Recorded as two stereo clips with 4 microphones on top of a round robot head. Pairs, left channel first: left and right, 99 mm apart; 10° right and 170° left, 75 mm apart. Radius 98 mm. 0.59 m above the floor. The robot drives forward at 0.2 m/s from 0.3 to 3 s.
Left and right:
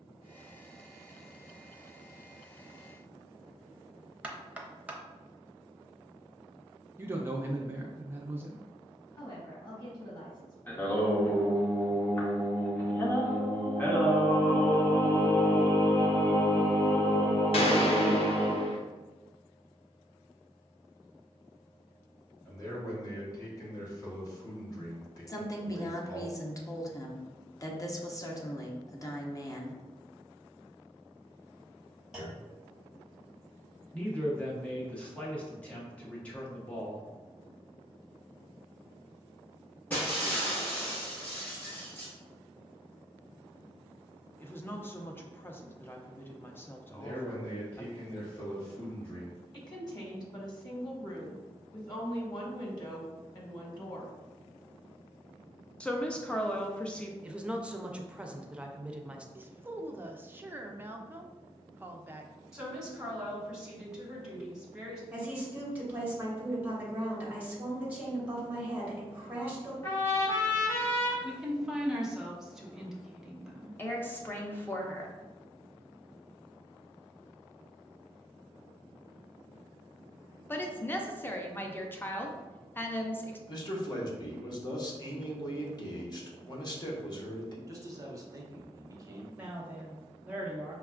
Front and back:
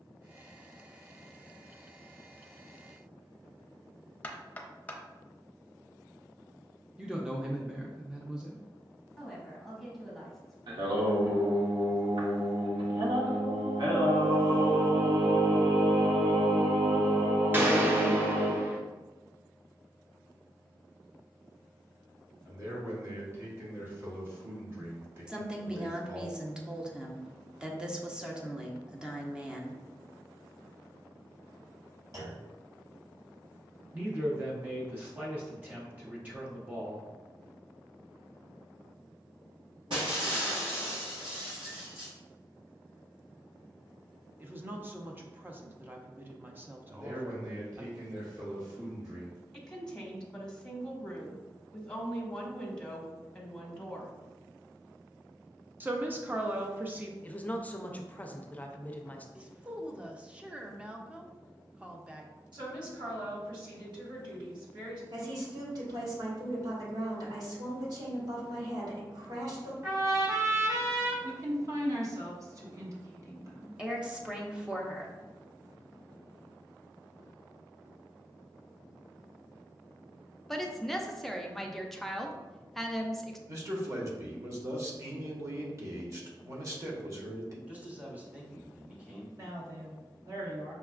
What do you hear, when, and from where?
4.2 s knocking: 35° right, 0.7 m
7.0 s a man speaking: 120° right, 0.6 m
9.2 s a woman speaking: 90° left, 1.2 m
10.7 s singing: 160° left, 0.9 m
17.5 s a gunshot: 110° left, 0.7 m
22.4 s a man speaking: 130° left, 1.9 m
25.3 s a woman speaking: 100° left, 0.8 m
32.1 s a clunk: 175° right, 1.9 m
33.9 s a man speaking: 145° left, 1.0 m
39.9 s breaking glass: 165° left, 1.3 m
44.4 s a woman speaking: 135° left, 0.7 m
46.9 s a man speaking: 155° left, 1.6 m
49.5 s a woman speaking: 70° left, 1.0 m
55.8 s a woman speaking: 155° left, 0.6 m
57.2 s a woman speaking: 30° right, 0.5 m
59.4 s a woman speaking: 135° right, 0.6 m
62.5 s a woman speaking: 175° right, 2.0 m
65.1 s a woman speaking: 165° right, 1.6 m
69.8 s a trumpet: 145° left, 1.9 m
71.2 s a woman speaking: 175° right, 1.0 m
73.8 s a woman speaking: 115° left, 0.8 m
80.5 s a woman speaking: 75° left, 0.6 m
83.5 s a man speaking: 130° left, 1.2 m
87.7 s a man speaking: 125° right, 1.0 m
89.4 s a man speaking: 160° right, 1.2 m